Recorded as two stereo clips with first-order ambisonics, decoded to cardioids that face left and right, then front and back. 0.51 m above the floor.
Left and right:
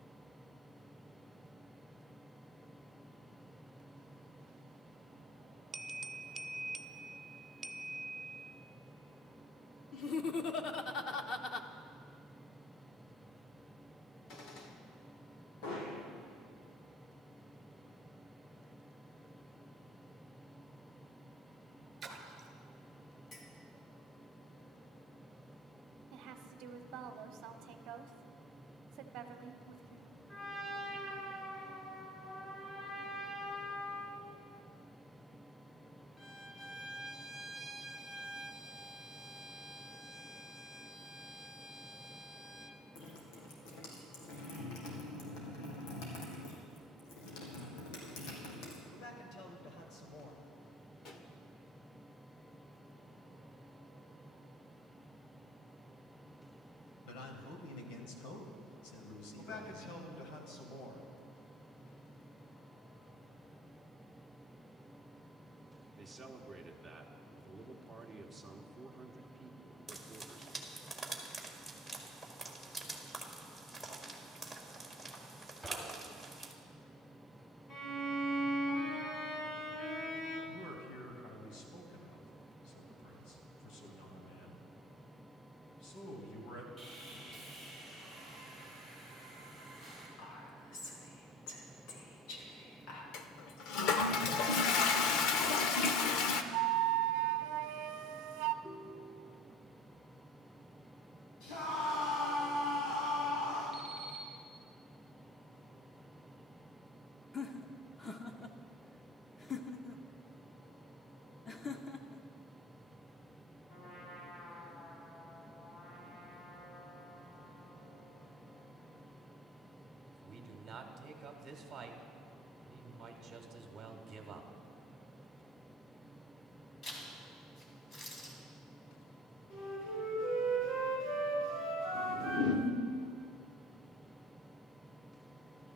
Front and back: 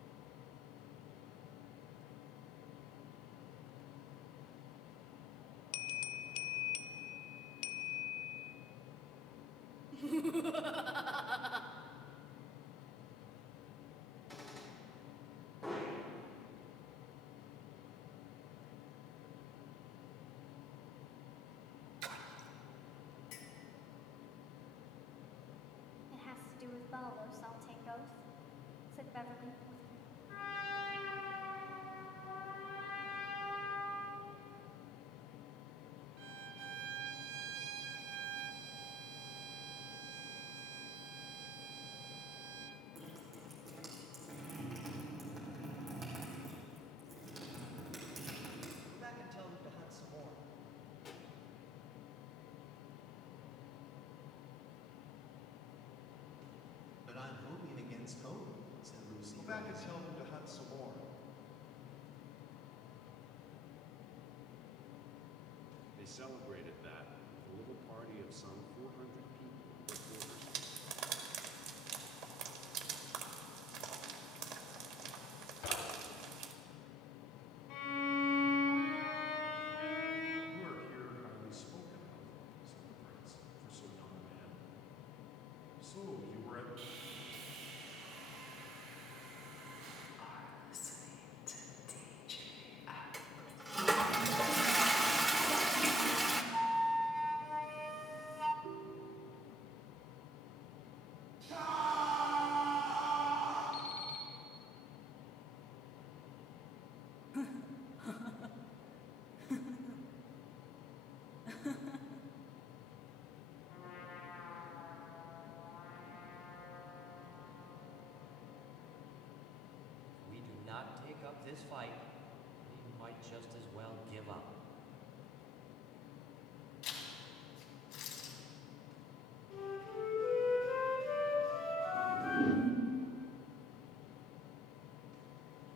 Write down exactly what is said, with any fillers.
Do with Baldos, I'll take oath, said Beverly with Go back and tell them to hunt some more. But I'm hoping against hope, said Lucy. Go back and tell them to hunt some more. They celebrated that with a little party of some four hundred people in their quarters. You are here highly spoken of, said the prince, for so young a man. So you were at... Not take up this fight, we might just as well give up.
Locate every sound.
5.7 s a bell: 15° right, 0.5 m
9.9 s laughter: 100° left, 0.9 m
14.3 s a gunshot: 95° left, 1.8 m
15.6 s hammering: 95° left, 6.5 m
22.0 s a splash: 160° right, 2 m
23.3 s a clink: 25° left, 3 m
26.1 s a woman speaking: 85° right, 1.1 m
30.3 s a trumpet: 10° left, 7 m
36.2 s a violin: 170° left, 0.8 m
43.0 s dripping: 110° left, 4.5 m
48.9 s a man speaking: 125° left, 2.5 m
51.0 s a pop: 55° left, 1.7 m
57.0 s a man speaking: 95° left, 3 m
59.4 s a man speaking: 60° left, 3 m
66.0 s a man speaking: 170° right, 1.3 m
69.9 s frying: straight behind, 1.7 m
75.6 s knocking: straight ahead, 1.9 m
77.7 s a violin: 25° left, 8 m
80.5 s a man speaking: 55° left, 3 m
86.8 s sawing: 160° left, 6 m
90.2 s whispering: 60° left, 5.5 m
93.1 s a toilet flushing: 100° left, 1.0 m
96.5 s a flute: 95° right, 0.9 m
98.6 s a ringtone: 170° left, 1.1 m
101.4 s a scream: 125° left, 3.5 m
103.7 s an alarm clock: 10° left, 5 m
107.3 s laughter: 60° left, 0.7 m
113.7 s a trumpet: 40° left, 4.5 m
120.1 s a man speaking: 150° right, 1.9 m
126.8 s a zipper: 30° left, 3.5 m
129.5 s a flute: 60° left, 6.5 m
131.9 s a whoosh: 105° left, 1.5 m